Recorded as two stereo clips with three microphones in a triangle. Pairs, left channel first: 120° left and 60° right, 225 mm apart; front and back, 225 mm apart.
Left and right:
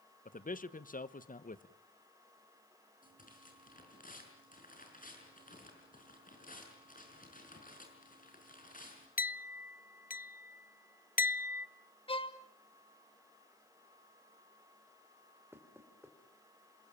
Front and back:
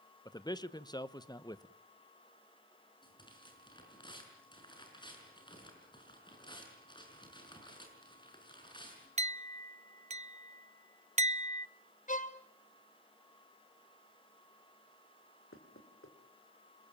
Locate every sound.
0.2 s a man speaking: 70° left, 1.0 m
3.0 s tearing paper: 70° left, 6 m
9.2 s a clink: 140° left, 0.6 m
12.1 s a violin: 55° left, 1.3 m
15.5 s knocking: 20° left, 3.5 m